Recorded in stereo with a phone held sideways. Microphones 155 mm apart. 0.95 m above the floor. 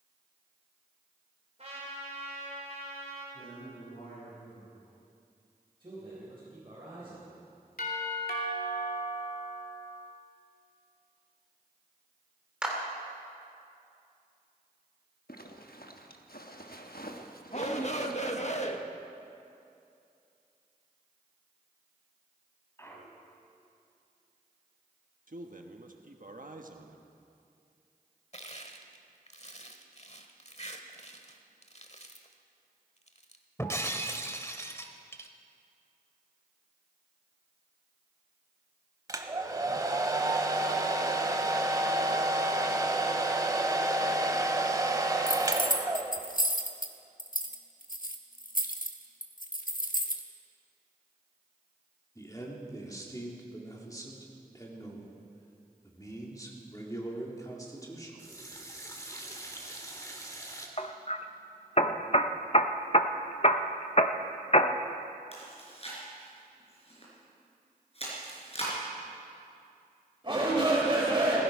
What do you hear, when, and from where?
1.6 s a trumpet: 45° right (ahead or behind), 3.5 m
3.3 s a man speaking: 50° left (ahead or behind), 6 m
5.8 s a man speaking: 30° right (ahead or behind), 4 m
7.8 s a doorbell: 75° left (ahead or behind), 2.5 m
12.6 s a clap: 5° right (ahead or behind), 2.5 m
15.3 s a zipper: 80° left, 1.0 m
17.5 s a shout: 45° left (ahead or behind), 1.4 m
22.8 s a clunk: 15° left (ahead or behind), 1.9 m
25.3 s a man speaking: 60° right (ahead or behind), 1.3 m
28.3 s crushing: 45° left (ahead or behind), 1.1 m
33.6 s breaking glass: 20° left (ahead or behind), 0.9 m
39.1 s a hair dryer: 25° right (ahead or behind), 1.0 m
45.3 s keys jangling: 65° left (ahead or behind), 1.1 m
52.1 s a man speaking: 20° left (ahead or behind), 2.5 m
58.2 s a running tap: 20° left (ahead or behind), 1.7 m
60.8 s hammering: 40° left (ahead or behind), 0.6 m
65.3 s chewing: 40° left (ahead or behind), 4 m
70.2 s a shout: 35° right (ahead or behind), 5 m